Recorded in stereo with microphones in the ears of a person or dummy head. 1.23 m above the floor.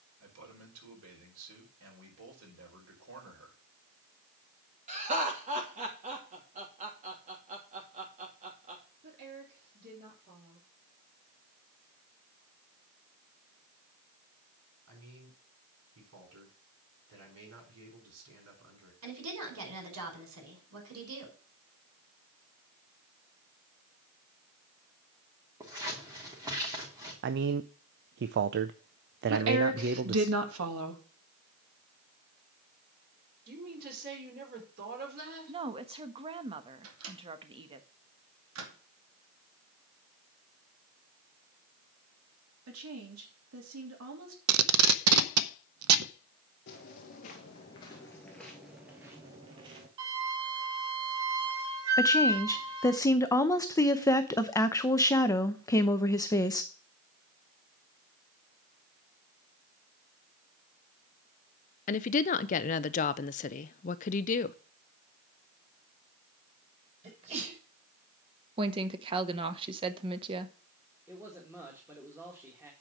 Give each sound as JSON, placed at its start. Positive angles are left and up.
{"t": 0.2, "sound": "a man speaking", "side_deg": -75, "distance_m": 5.0}
{"t": 4.9, "sound": "laughter", "side_deg": -35, "distance_m": 3.0}
{"t": 9.0, "sound": "a woman speaking", "side_deg": -55, "distance_m": 3.5}
{"t": 14.9, "sound": "a man speaking", "side_deg": -85, "distance_m": 5.0}
{"t": 19.0, "sound": "a woman speaking", "side_deg": -85, "distance_m": 5.0}
{"t": 25.6, "sound": "scissors", "side_deg": -15, "distance_m": 3.0}
{"t": 27.2, "sound": "a man speaking", "side_deg": -50, "distance_m": 0.5}
{"t": 29.3, "sound": "a woman speaking", "side_deg": -80, "distance_m": 1.9}
{"t": 33.5, "sound": "a woman speaking", "side_deg": -55, "distance_m": 4.5}
{"t": 35.5, "sound": "a woman speaking", "side_deg": -25, "distance_m": 1.3}
{"t": 36.8, "sound": "a microwave", "side_deg": -80, "distance_m": 2.5}
{"t": 42.7, "sound": "a woman speaking", "side_deg": -75, "distance_m": 3.0}
{"t": 44.5, "sound": "tape being pulled", "side_deg": -85, "distance_m": 0.7}
{"t": 46.7, "sound": "footsteps", "side_deg": 45, "distance_m": 1.8}
{"t": 50.0, "sound": "a flute", "side_deg": -30, "distance_m": 3.5}
{"t": 52.0, "sound": "a woman speaking", "side_deg": 20, "distance_m": 0.8}
{"t": 61.9, "sound": "a woman speaking", "side_deg": 40, "distance_m": 0.6}
{"t": 67.0, "sound": "a sneeze", "side_deg": -35, "distance_m": 5.0}
{"t": 68.6, "sound": "a woman speaking", "side_deg": -25, "distance_m": 0.9}
{"t": 71.1, "sound": "a man speaking", "side_deg": -15, "distance_m": 1.7}